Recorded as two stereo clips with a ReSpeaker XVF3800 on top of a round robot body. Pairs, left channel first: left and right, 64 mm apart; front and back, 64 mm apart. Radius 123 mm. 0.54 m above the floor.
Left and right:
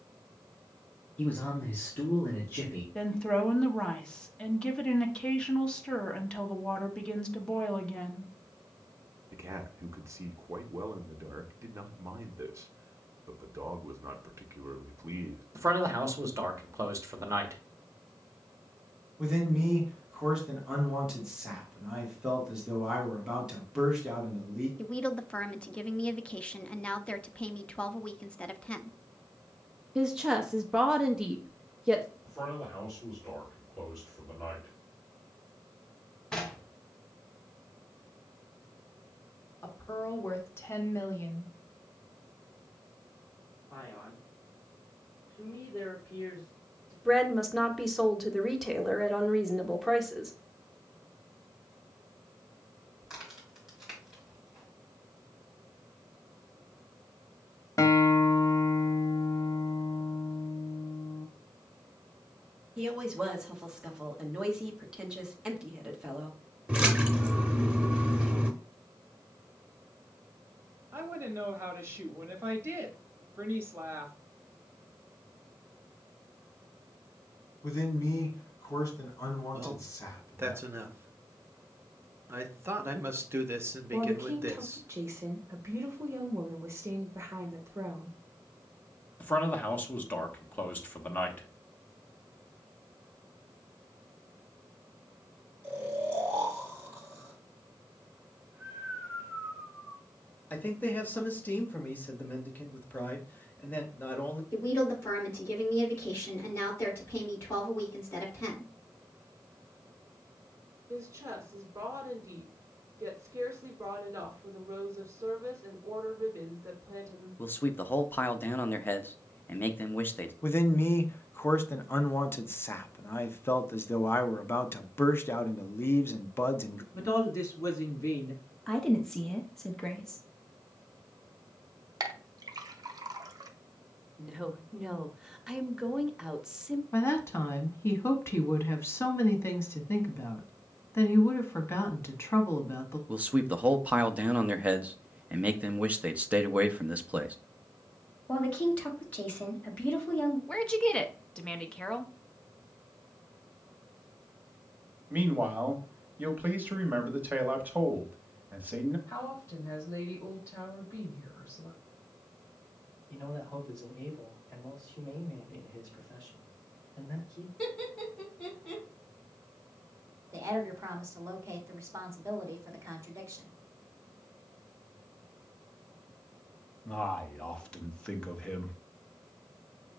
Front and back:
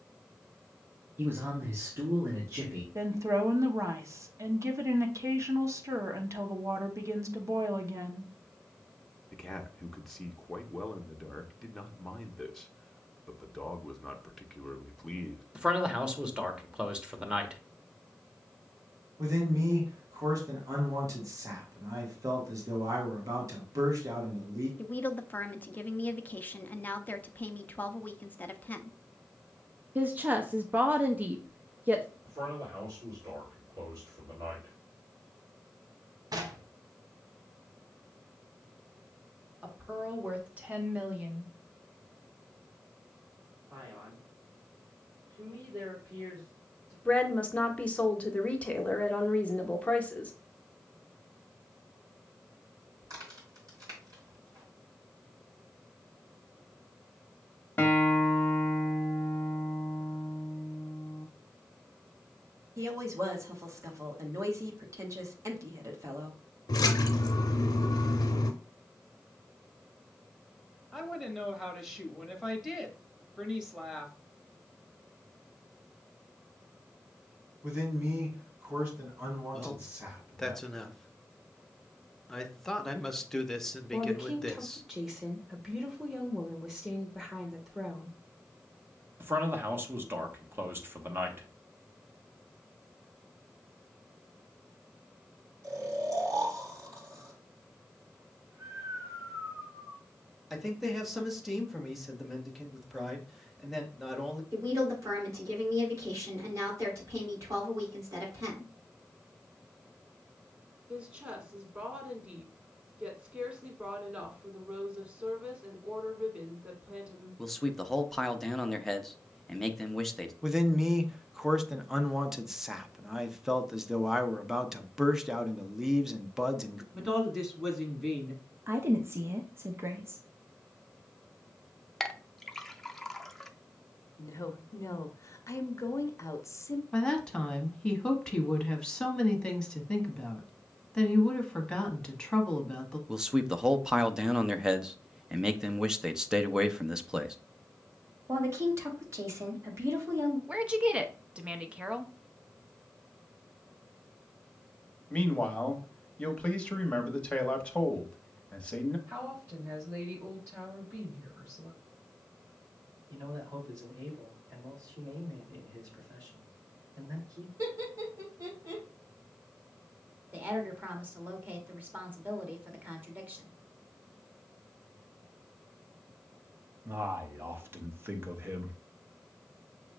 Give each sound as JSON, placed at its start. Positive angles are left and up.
{"t": 1.2, "sound": "a man speaking", "azimuth_deg": 145, "distance_m": 0.8}
{"t": 3.0, "sound": "a woman speaking", "azimuth_deg": 160, "distance_m": 1.0}
{"t": 9.3, "sound": "a man speaking", "azimuth_deg": -85, "distance_m": 0.8}
{"t": 15.6, "sound": "a man speaking", "azimuth_deg": -110, "distance_m": 1.1}
{"t": 19.2, "sound": "a man speaking", "azimuth_deg": -170, "distance_m": 1.5}
{"t": 24.8, "sound": "a woman speaking", "azimuth_deg": 30, "distance_m": 0.6}
{"t": 29.9, "sound": "a woman speaking", "azimuth_deg": -160, "distance_m": 0.7}
{"t": 32.2, "sound": "a man speaking", "azimuth_deg": 175, "distance_m": 2.5}
{"t": 36.3, "sound": "knocking", "azimuth_deg": 165, "distance_m": 0.9}
{"t": 39.6, "sound": "a woman speaking", "azimuth_deg": 120, "distance_m": 1.2}
{"t": 43.7, "sound": "a man speaking", "azimuth_deg": 150, "distance_m": 2.5}
{"t": 47.0, "sound": "a woman speaking", "azimuth_deg": -5, "distance_m": 1.1}
{"t": 53.0, "sound": "a crack", "azimuth_deg": -175, "distance_m": 2.5}
{"t": 57.8, "sound": "a guitar", "azimuth_deg": 60, "distance_m": 0.8}
{"t": 62.8, "sound": "a woman speaking", "azimuth_deg": -165, "distance_m": 1.3}
{"t": 66.7, "sound": "a splash", "azimuth_deg": -15, "distance_m": 0.7}
{"t": 70.9, "sound": "a woman speaking", "azimuth_deg": -100, "distance_m": 1.3}
{"t": 77.6, "sound": "a man speaking", "azimuth_deg": 120, "distance_m": 2.5}
{"t": 79.5, "sound": "a man speaking", "azimuth_deg": -80, "distance_m": 0.8}
{"t": 83.9, "sound": "a woman speaking", "azimuth_deg": -100, "distance_m": 1.0}
{"t": 89.2, "sound": "a man speaking", "azimuth_deg": 145, "distance_m": 1.1}
{"t": 95.6, "sound": "snoring", "azimuth_deg": -150, "distance_m": 1.7}
{"t": 100.5, "sound": "a man speaking", "azimuth_deg": 95, "distance_m": 1.3}
{"t": 104.5, "sound": "a woman speaking", "azimuth_deg": 140, "distance_m": 3.0}
{"t": 110.9, "sound": "a woman speaking", "azimuth_deg": -120, "distance_m": 2.0}
{"t": 117.4, "sound": "a man speaking", "azimuth_deg": 80, "distance_m": 0.7}
{"t": 120.4, "sound": "a man speaking", "azimuth_deg": 100, "distance_m": 0.7}
{"t": 126.9, "sound": "a woman speaking", "azimuth_deg": 100, "distance_m": 1.7}
{"t": 128.7, "sound": "a woman speaking", "azimuth_deg": 165, "distance_m": 0.7}
{"t": 132.0, "sound": "a clink", "azimuth_deg": -85, "distance_m": 0.5}
{"t": 134.2, "sound": "a woman speaking", "azimuth_deg": -15, "distance_m": 0.8}
{"t": 136.9, "sound": "a woman speaking", "azimuth_deg": 70, "distance_m": 1.2}
{"t": 143.1, "sound": "a man speaking", "azimuth_deg": -115, "distance_m": 0.6}
{"t": 148.3, "sound": "a woman speaking", "azimuth_deg": 150, "distance_m": 1.5}
{"t": 150.5, "sound": "a woman speaking", "azimuth_deg": 140, "distance_m": 0.6}
{"t": 155.1, "sound": "a man speaking", "azimuth_deg": -55, "distance_m": 1.1}
{"t": 159.1, "sound": "a woman speaking", "azimuth_deg": 135, "distance_m": 3.0}
{"t": 163.1, "sound": "a man speaking", "azimuth_deg": 160, "distance_m": 3.0}
{"t": 167.6, "sound": "laughter", "azimuth_deg": 165, "distance_m": 2.0}
{"t": 170.3, "sound": "a woman speaking", "azimuth_deg": -125, "distance_m": 1.4}
{"t": 176.8, "sound": "a man speaking", "azimuth_deg": 155, "distance_m": 0.9}